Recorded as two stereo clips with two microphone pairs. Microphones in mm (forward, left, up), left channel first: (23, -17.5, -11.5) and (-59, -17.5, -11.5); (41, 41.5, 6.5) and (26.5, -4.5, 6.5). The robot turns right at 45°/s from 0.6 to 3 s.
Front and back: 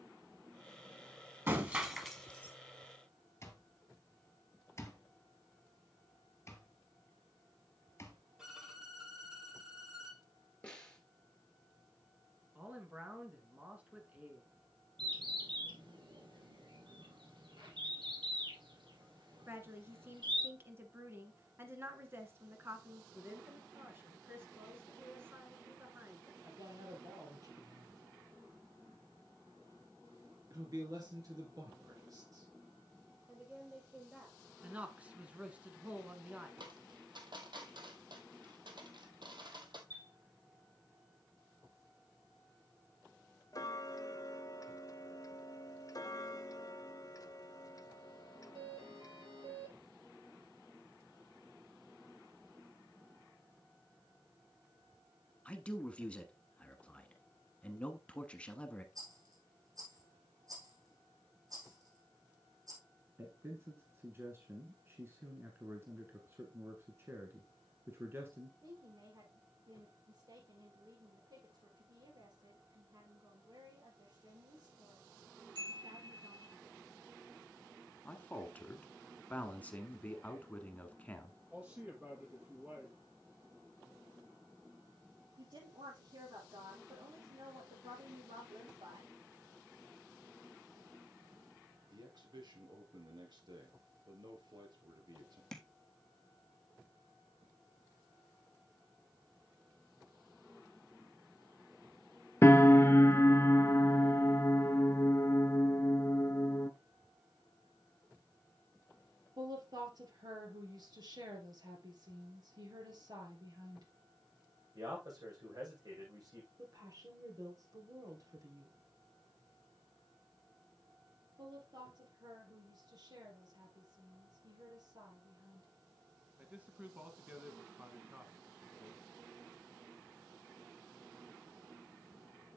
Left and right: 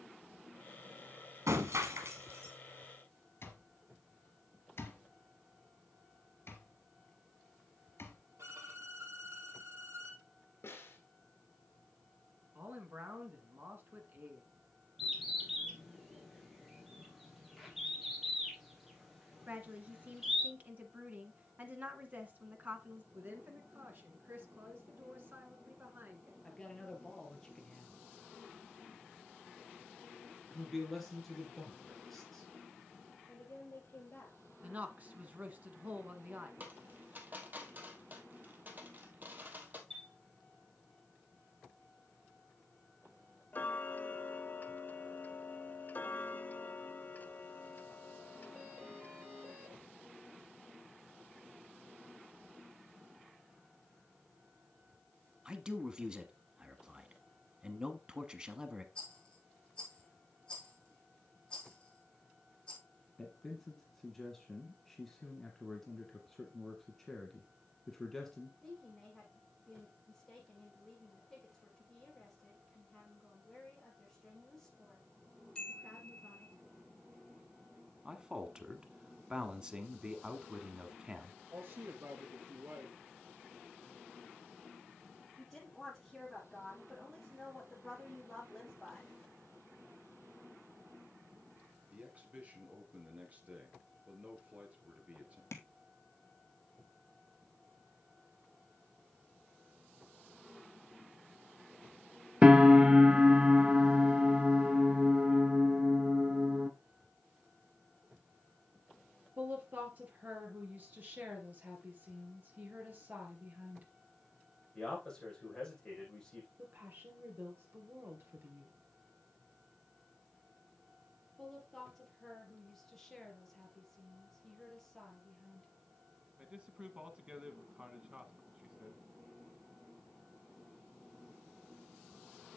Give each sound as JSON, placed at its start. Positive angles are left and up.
{"t": 1.5, "sound": "breaking glass", "azimuth_deg": -120, "distance_m": 1.6}
{"t": 3.4, "sound": "an alarm clock", "azimuth_deg": 55, "distance_m": 1.7}
{"t": 8.4, "sound": "a violin", "azimuth_deg": -100, "distance_m": 2.0}
{"t": 10.6, "sound": "a snare drum", "azimuth_deg": 75, "distance_m": 2.0}
{"t": 12.6, "sound": "a man speaking", "azimuth_deg": -115, "distance_m": 1.9}
{"t": 15.0, "sound": "a bird", "azimuth_deg": 165, "distance_m": 3.5}
{"t": 19.5, "sound": "a woman speaking", "azimuth_deg": -140, "distance_m": 1.4}
{"t": 23.1, "sound": "a woman speaking", "azimuth_deg": -130, "distance_m": 1.9}
{"t": 26.4, "sound": "a man speaking", "azimuth_deg": 145, "distance_m": 3.0}
{"t": 30.5, "sound": "a man speaking", "azimuth_deg": 155, "distance_m": 2.5}
{"t": 33.3, "sound": "a woman speaking", "azimuth_deg": 110, "distance_m": 4.5}
{"t": 34.6, "sound": "a man speaking", "azimuth_deg": -120, "distance_m": 1.3}
{"t": 36.6, "sound": "a dropped coin", "azimuth_deg": -160, "distance_m": 1.8}
{"t": 39.9, "sound": "a chime", "azimuth_deg": 145, "distance_m": 5.0}
{"t": 43.5, "sound": "ticking", "azimuth_deg": 35, "distance_m": 0.6}
{"t": 48.5, "sound": "a doorbell", "azimuth_deg": 170, "distance_m": 6.5}
{"t": 55.5, "sound": "a man speaking", "azimuth_deg": -55, "distance_m": 1.1}
{"t": 59.0, "sound": "a rattle", "azimuth_deg": 140, "distance_m": 4.5}
{"t": 63.2, "sound": "a man speaking", "azimuth_deg": 145, "distance_m": 1.5}
{"t": 68.6, "sound": "a woman speaking", "azimuth_deg": 155, "distance_m": 7.0}
{"t": 75.5, "sound": "a chime", "azimuth_deg": 145, "distance_m": 5.0}
{"t": 78.0, "sound": "a man speaking", "azimuth_deg": -50, "distance_m": 1.3}
{"t": 81.5, "sound": "a man speaking", "azimuth_deg": -115, "distance_m": 3.0}
{"t": 85.4, "sound": "a woman speaking", "azimuth_deg": 160, "distance_m": 6.0}
{"t": 91.9, "sound": "a man speaking", "azimuth_deg": -165, "distance_m": 2.5}
{"t": 95.5, "sound": "tapping", "azimuth_deg": 85, "distance_m": 1.4}
{"t": 102.4, "sound": "a piano", "azimuth_deg": -45, "distance_m": 0.6}
{"t": 109.4, "sound": "a woman speaking", "azimuth_deg": -155, "distance_m": 3.5}
{"t": 114.8, "sound": "a man speaking", "azimuth_deg": 145, "distance_m": 6.5}
{"t": 116.6, "sound": "a woman speaking", "azimuth_deg": -140, "distance_m": 3.0}
{"t": 121.4, "sound": "a woman speaking", "azimuth_deg": 155, "distance_m": 3.5}
{"t": 126.4, "sound": "a man speaking", "azimuth_deg": -140, "distance_m": 1.4}